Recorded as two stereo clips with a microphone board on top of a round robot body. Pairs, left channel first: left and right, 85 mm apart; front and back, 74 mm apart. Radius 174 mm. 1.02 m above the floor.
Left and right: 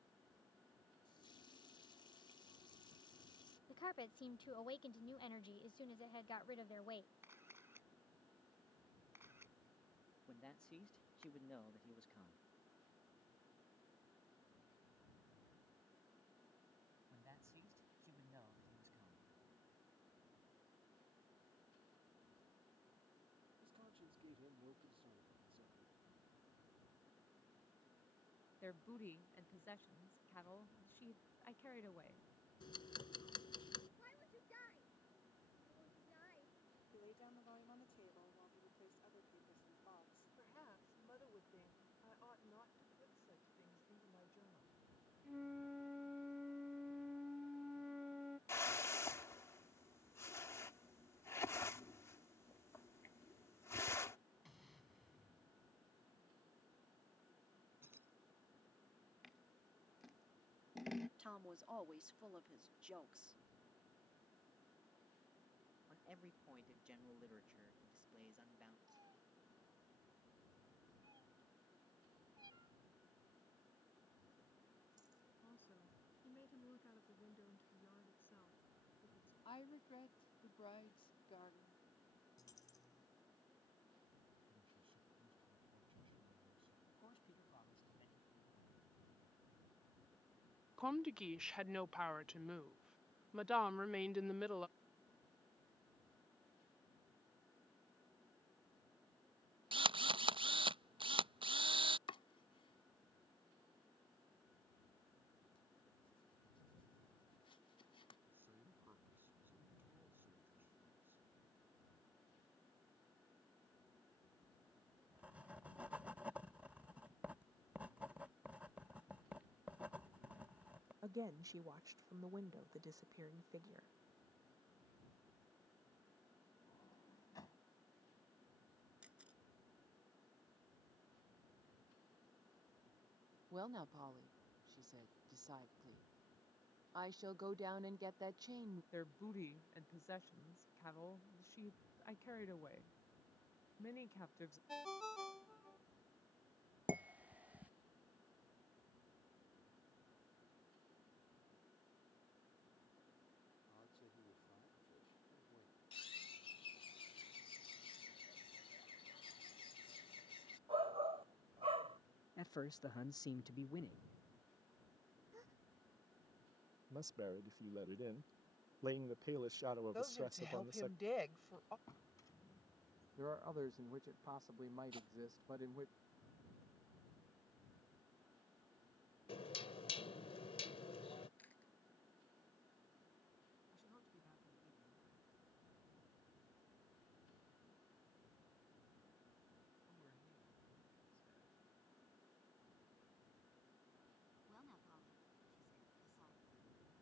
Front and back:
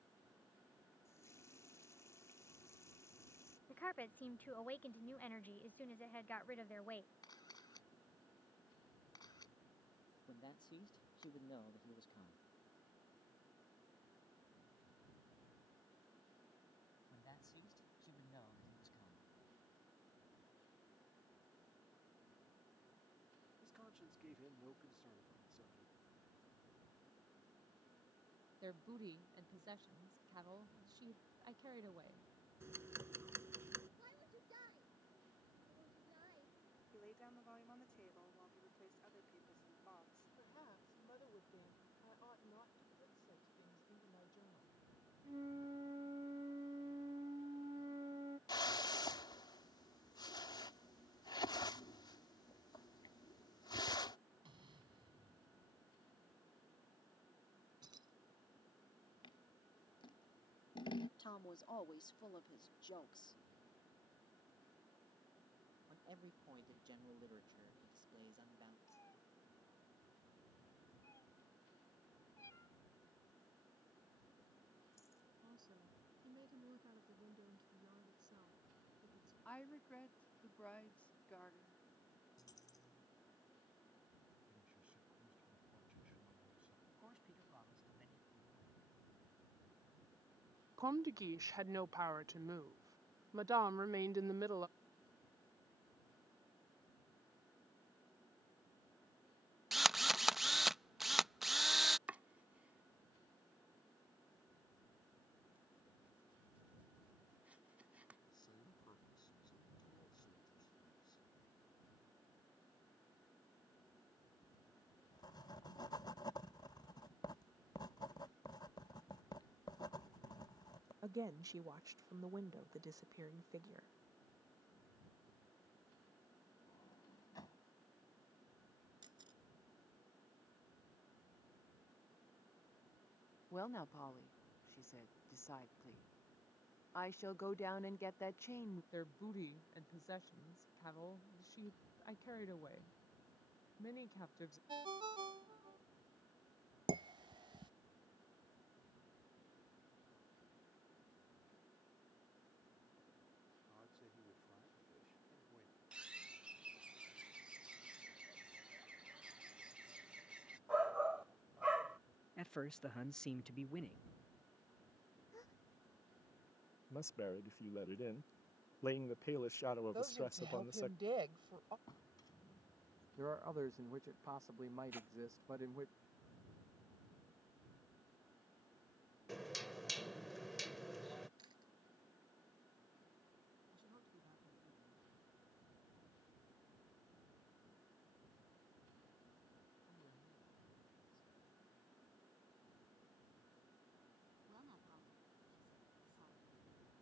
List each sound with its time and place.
1.1 s a running tap: 55° left
3.7 s a woman speaking: 70° left
7.2 s a camera shutter: 30° right
10.3 s a man speaking: 10° left
17.1 s a man speaking: 30° right
23.6 s a man speaking: 95° right
28.6 s a woman speaking: 155° left
32.6 s ticking: 125° left
34.0 s a shout: 160° left
36.9 s a woman speaking: 80° left
40.4 s a woman speaking: 30° left
45.2 s a flute: 175° right
48.5 s a whoosh: 30° left
54.5 s an explosion: straight behind
57.8 s keys jangling: 155° right
59.2 s scissors: straight ahead
61.2 s a woman speaking: 10° right
65.9 s a man speaking: 170° right
68.9 s a cat meowing: 50° right
75.4 s a woman speaking: 155° left
79.5 s a woman speaking: 75° left
82.4 s a dropped coin: 40° left
84.5 s a man speaking: 105° right
86.9 s a man speaking: 100° left
90.8 s a woman speaking: 170° right
99.7 s a drill: 90° right
102.1 s chopping: 110° left
108.3 s a man speaking: 25° right
114.4 s writing: 15° right
121.0 s a woman speaking: 140° right
126.7 s a sliding door: 40° left
129.0 s a camera shutter: 170° right
133.5 s a woman speaking: 50° right
138.9 s a woman speaking: 35° left
144.7 s a ringtone: 175° right
146.9 s dishes clattering: 165° right
153.7 s a man speaking: 100° left
155.9 s a bird: 105° left
160.7 s a shout: 100° right
162.4 s a man speaking: 80° left
165.3 s a gasp: 40° right
166.9 s a man speaking: 50° right
169.9 s a woman speaking: straight behind
171.9 s a drawer: 35° left
173.2 s a man speaking: 135° right
174.9 s tearing paper: 115° right
179.3 s knocking: 90° left
181.4 s chewing: 160° left
183.7 s a man speaking: straight behind
189.9 s a man speaking: 15° left
194.5 s a woman speaking: straight behind